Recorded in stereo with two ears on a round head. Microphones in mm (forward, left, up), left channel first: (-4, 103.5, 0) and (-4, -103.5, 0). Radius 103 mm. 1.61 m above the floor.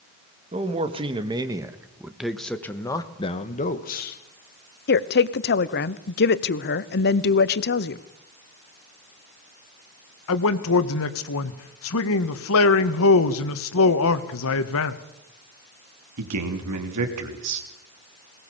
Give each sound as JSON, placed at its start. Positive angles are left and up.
{"t": 0.5, "sound": "a man speaking", "side_deg": -30, "distance_m": 2.0}
{"t": 4.9, "sound": "a woman speaking", "side_deg": 45, "distance_m": 0.9}
{"t": 10.3, "sound": "a man speaking", "side_deg": 60, "distance_m": 1.5}
{"t": 16.2, "sound": "a man speaking", "side_deg": -80, "distance_m": 3.0}